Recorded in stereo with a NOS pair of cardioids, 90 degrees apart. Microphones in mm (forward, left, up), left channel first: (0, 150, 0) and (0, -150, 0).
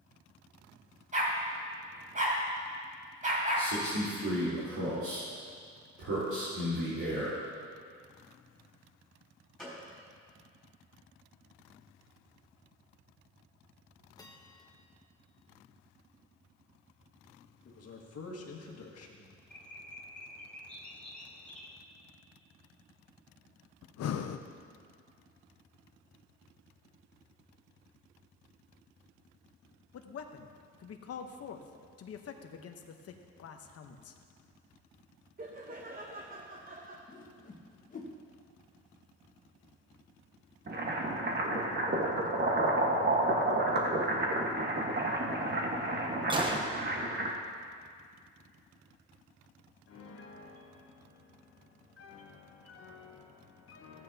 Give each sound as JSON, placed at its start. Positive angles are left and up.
{"t": 1.1, "sound": "a dog barking", "azimuth_deg": -25, "distance_m": 3.5}
{"t": 3.5, "sound": "a man speaking", "azimuth_deg": -70, "distance_m": 3.5}
{"t": 9.6, "sound": "a gunshot", "azimuth_deg": 0, "distance_m": 4.5}
{"t": 14.2, "sound": "a bell", "azimuth_deg": 10, "distance_m": 1.5}
{"t": 17.6, "sound": "a man speaking", "azimuth_deg": 55, "distance_m": 1.8}
{"t": 19.5, "sound": "a bird", "azimuth_deg": 5, "distance_m": 2.5}
{"t": 23.8, "sound": "breathing", "azimuth_deg": 55, "distance_m": 0.6}
{"t": 29.9, "sound": "a man speaking", "azimuth_deg": 55, "distance_m": 1.0}
{"t": 35.4, "sound": "laughter", "azimuth_deg": -30, "distance_m": 1.0}
{"t": 37.1, "sound": "a whoosh", "azimuth_deg": 25, "distance_m": 1.6}
{"t": 40.7, "sound": "boiling", "azimuth_deg": -35, "distance_m": 1.5}
{"t": 46.3, "sound": "a gunshot", "azimuth_deg": -15, "distance_m": 0.9}
{"t": 49.9, "sound": "a piano", "azimuth_deg": 50, "distance_m": 1.4}